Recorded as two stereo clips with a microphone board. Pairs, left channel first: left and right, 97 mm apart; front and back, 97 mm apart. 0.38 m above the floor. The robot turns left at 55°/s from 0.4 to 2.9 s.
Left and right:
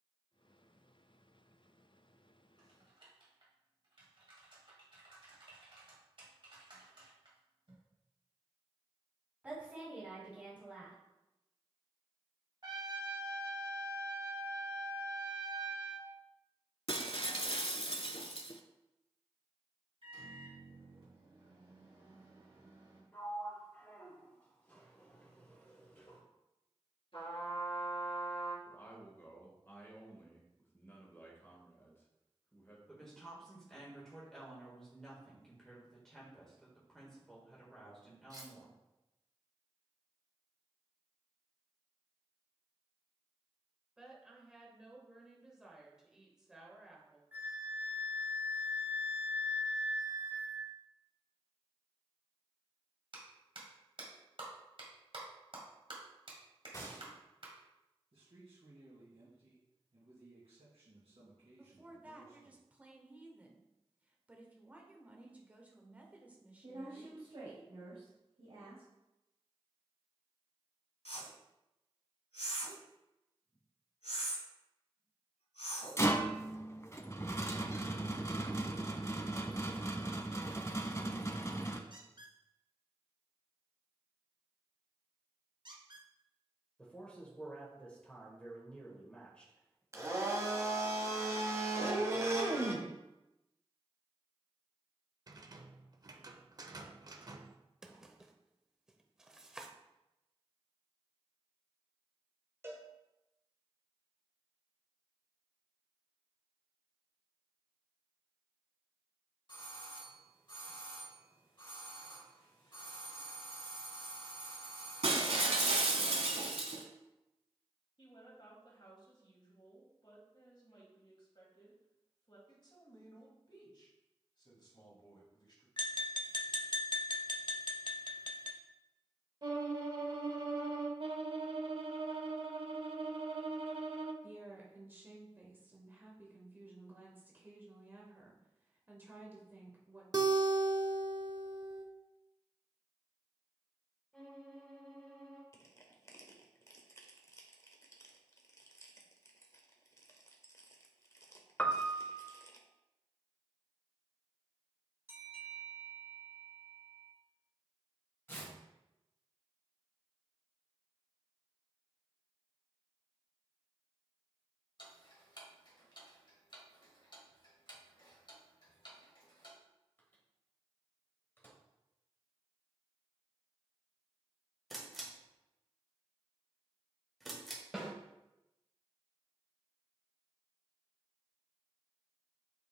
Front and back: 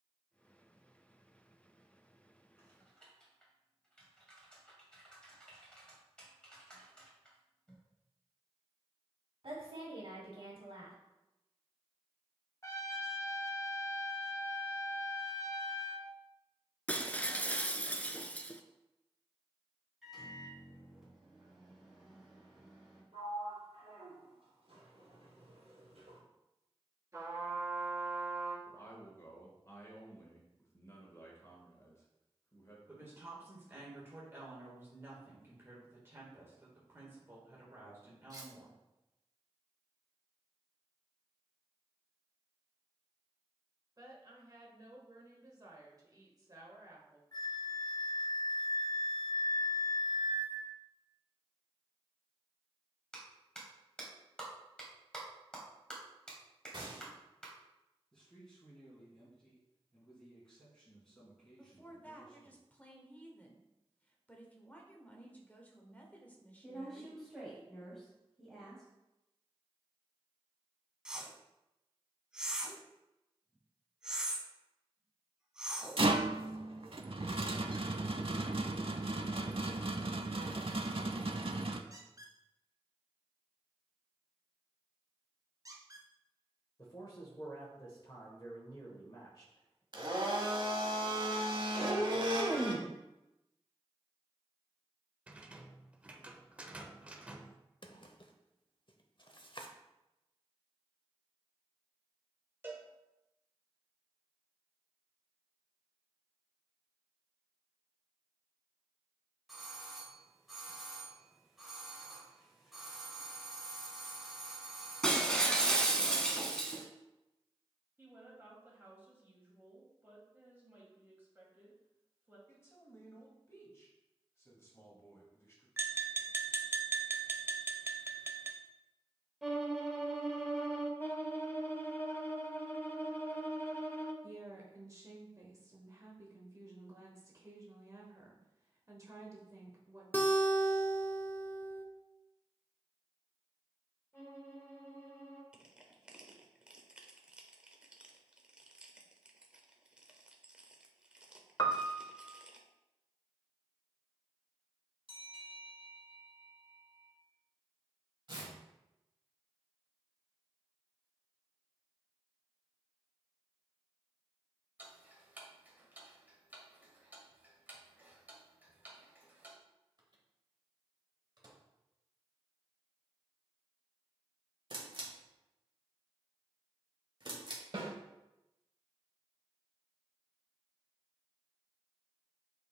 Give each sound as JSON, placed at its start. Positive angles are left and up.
{"t": 2.6, "sound": "typing on a keyboard", "azimuth_deg": -60, "distance_m": 2.0}
{"t": 9.4, "sound": "a woman speaking", "azimuth_deg": -165, "distance_m": 2.5}
{"t": 12.6, "sound": "a trumpet", "azimuth_deg": -50, "distance_m": 1.5}
{"t": 16.9, "sound": "breaking glass", "azimuth_deg": 75, "distance_m": 0.6}
{"t": 20.0, "sound": "a microwave", "azimuth_deg": -95, "distance_m": 3.5}
{"t": 23.1, "sound": "a sliding door", "azimuth_deg": 160, "distance_m": 2.5}
{"t": 27.1, "sound": "a trumpet", "azimuth_deg": 120, "distance_m": 2.5}
{"t": 28.6, "sound": "a man speaking", "azimuth_deg": 40, "distance_m": 1.6}
{"t": 32.9, "sound": "a woman speaking", "azimuth_deg": 170, "distance_m": 1.5}
{"t": 38.3, "sound": "cutlery clinking", "azimuth_deg": -135, "distance_m": 1.2}
{"t": 44.0, "sound": "a woman speaking", "azimuth_deg": -170, "distance_m": 1.5}
{"t": 47.3, "sound": "a flute", "azimuth_deg": -30, "distance_m": 2.0}
{"t": 53.1, "sound": "a clap", "azimuth_deg": -80, "distance_m": 1.7}
{"t": 56.7, "sound": "a gunshot", "azimuth_deg": 145, "distance_m": 3.5}
{"t": 58.1, "sound": "a man speaking", "azimuth_deg": -85, "distance_m": 3.5}
{"t": 61.6, "sound": "a woman speaking", "azimuth_deg": -45, "distance_m": 1.0}
{"t": 66.6, "sound": "a woman speaking", "azimuth_deg": -85, "distance_m": 1.7}
{"t": 71.0, "sound": "a whoosh", "azimuth_deg": 95, "distance_m": 0.8}
{"t": 76.0, "sound": "a rattle", "azimuth_deg": 150, "distance_m": 0.6}
{"t": 81.9, "sound": "a squeak", "azimuth_deg": -130, "distance_m": 1.1}
{"t": 86.8, "sound": "a man speaking", "azimuth_deg": 15, "distance_m": 1.3}
{"t": 89.9, "sound": "a blender", "azimuth_deg": -150, "distance_m": 1.1}
{"t": 91.8, "sound": "a cat meowing", "azimuth_deg": -100, "distance_m": 0.9}
{"t": 95.3, "sound": "a rattle", "azimuth_deg": -110, "distance_m": 0.6}
{"t": 97.8, "sound": "a drawer", "azimuth_deg": -10, "distance_m": 0.7}
{"t": 102.6, "sound": "a cowbell", "azimuth_deg": -130, "distance_m": 1.0}
{"t": 109.5, "sound": "a doorbell", "azimuth_deg": 90, "distance_m": 1.8}
{"t": 115.0, "sound": "breaking glass", "azimuth_deg": -85, "distance_m": 1.0}
{"t": 118.0, "sound": "a woman speaking", "azimuth_deg": 115, "distance_m": 2.5}
{"t": 122.5, "sound": "a man speaking", "azimuth_deg": 60, "distance_m": 2.0}
{"t": 125.8, "sound": "tapping", "azimuth_deg": 115, "distance_m": 0.7}
{"t": 129.4, "sound": "a violin", "azimuth_deg": -95, "distance_m": 1.0}
{"t": 131.0, "sound": "a violin", "azimuth_deg": -65, "distance_m": 0.6}
{"t": 134.2, "sound": "a woman speaking", "azimuth_deg": -145, "distance_m": 1.0}
{"t": 140.1, "sound": "a guitar", "azimuth_deg": -65, "distance_m": 0.7}
{"t": 144.1, "sound": "a violin", "azimuth_deg": 20, "distance_m": 1.6}
{"t": 145.5, "sound": "crushing", "azimuth_deg": 110, "distance_m": 0.9}
{"t": 151.6, "sound": "a piano", "azimuth_deg": 25, "distance_m": 0.6}
{"t": 155.1, "sound": "a bell", "azimuth_deg": -155, "distance_m": 2.5}
{"t": 158.3, "sound": "tearing paper", "azimuth_deg": 155, "distance_m": 2.5}
{"t": 164.8, "sound": "ticking", "azimuth_deg": 110, "distance_m": 1.4}
{"t": 170.0, "sound": "a microwave", "azimuth_deg": 155, "distance_m": 1.3}
{"t": 174.7, "sound": "a camera shutter", "azimuth_deg": 180, "distance_m": 1.6}
{"t": 177.7, "sound": "a snare drum", "azimuth_deg": -170, "distance_m": 2.0}